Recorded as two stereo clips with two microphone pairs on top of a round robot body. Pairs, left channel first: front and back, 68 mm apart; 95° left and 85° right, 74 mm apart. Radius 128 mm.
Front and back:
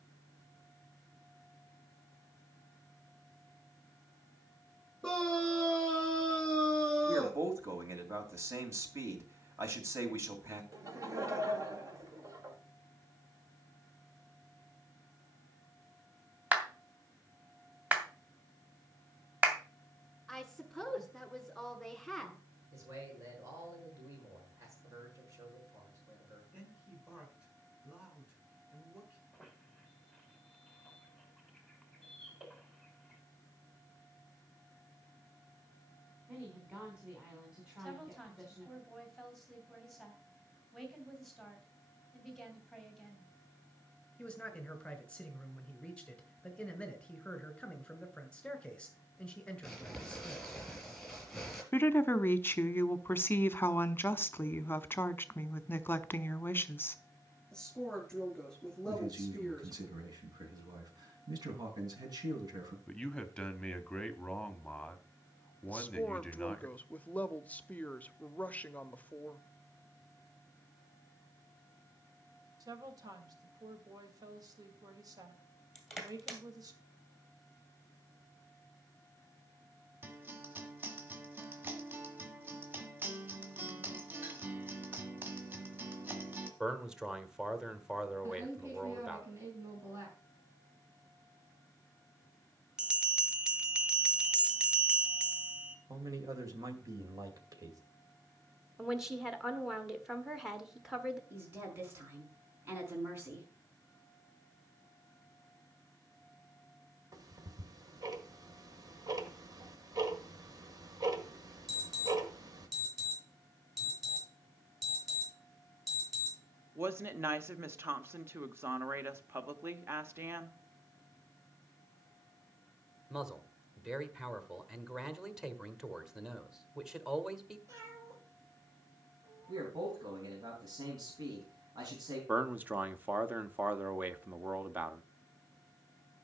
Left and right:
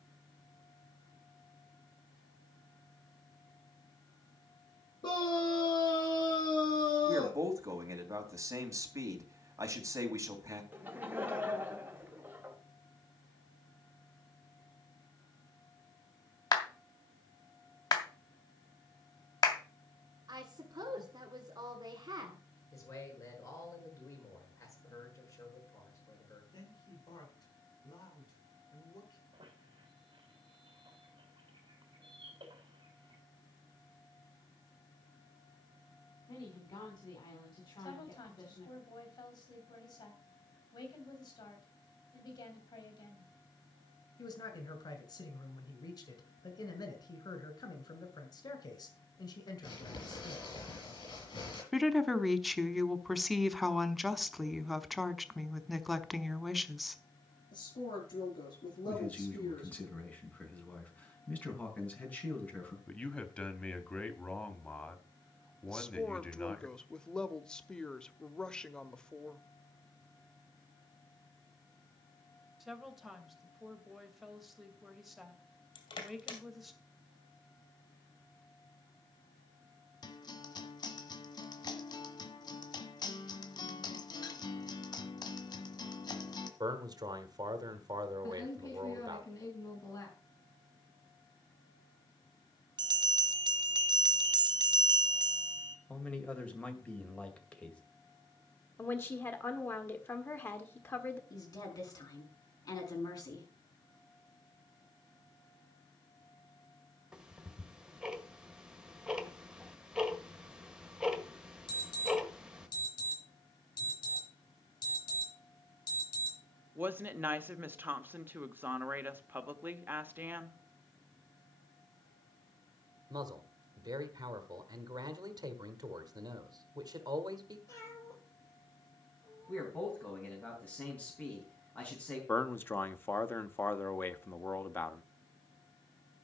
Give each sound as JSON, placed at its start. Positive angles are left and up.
{"t": 5.0, "sound": "a scream", "azimuth_deg": 80, "distance_m": 7.0}
{"t": 7.1, "sound": "a man speaking", "azimuth_deg": -130, "distance_m": 2.5}
{"t": 10.7, "sound": "laughter", "azimuth_deg": -150, "distance_m": 2.5}
{"t": 16.5, "sound": "a clap", "azimuth_deg": 115, "distance_m": 2.5}
{"t": 20.3, "sound": "a woman speaking", "azimuth_deg": -80, "distance_m": 2.0}
{"t": 22.7, "sound": "a man speaking", "azimuth_deg": 140, "distance_m": 5.5}
{"t": 26.5, "sound": "a man speaking", "azimuth_deg": 105, "distance_m": 6.5}
{"t": 29.3, "sound": "a squeak", "azimuth_deg": -95, "distance_m": 2.5}
{"t": 36.3, "sound": "a woman speaking", "azimuth_deg": 105, "distance_m": 3.5}
{"t": 37.8, "sound": "a woman speaking", "azimuth_deg": 90, "distance_m": 3.0}
{"t": 44.2, "sound": "a man speaking", "azimuth_deg": 75, "distance_m": 2.5}
{"t": 49.6, "sound": "crumpling", "azimuth_deg": 90, "distance_m": 5.5}
{"t": 51.7, "sound": "a woman speaking", "azimuth_deg": 5, "distance_m": 1.0}
{"t": 57.5, "sound": "a woman speaking", "azimuth_deg": 85, "distance_m": 8.5}
{"t": 58.9, "sound": "a man speaking", "azimuth_deg": 165, "distance_m": 4.0}
{"t": 62.9, "sound": "a man speaking", "azimuth_deg": 50, "distance_m": 1.5}
{"t": 65.7, "sound": "a woman speaking", "azimuth_deg": 30, "distance_m": 0.8}
{"t": 72.6, "sound": "a woman speaking", "azimuth_deg": -175, "distance_m": 2.5}
{"t": 75.8, "sound": "crushing", "azimuth_deg": 90, "distance_m": 2.5}
{"t": 80.0, "sound": "a guitar", "azimuth_deg": 120, "distance_m": 1.4}
{"t": 86.6, "sound": "a man speaking", "azimuth_deg": -100, "distance_m": 1.6}
{"t": 88.2, "sound": "a woman speaking", "azimuth_deg": 135, "distance_m": 5.0}
{"t": 92.8, "sound": "a bell", "azimuth_deg": -100, "distance_m": 0.9}
{"t": 95.9, "sound": "a man speaking", "azimuth_deg": 165, "distance_m": 2.5}
{"t": 98.8, "sound": "a woman speaking", "azimuth_deg": 100, "distance_m": 1.5}
{"t": 101.3, "sound": "a woman speaking", "azimuth_deg": 125, "distance_m": 5.0}
{"t": 107.1, "sound": "ticking", "azimuth_deg": -165, "distance_m": 1.8}
{"t": 111.7, "sound": "an alarm", "azimuth_deg": 95, "distance_m": 8.5}
{"t": 116.8, "sound": "a woman speaking", "azimuth_deg": -140, "distance_m": 1.1}
{"t": 123.1, "sound": "a man speaking", "azimuth_deg": -95, "distance_m": 1.5}
{"t": 127.7, "sound": "a cat meowing", "azimuth_deg": 140, "distance_m": 5.5}
{"t": 129.5, "sound": "a man speaking", "azimuth_deg": 160, "distance_m": 3.5}
{"t": 132.3, "sound": "a man speaking", "azimuth_deg": 135, "distance_m": 1.0}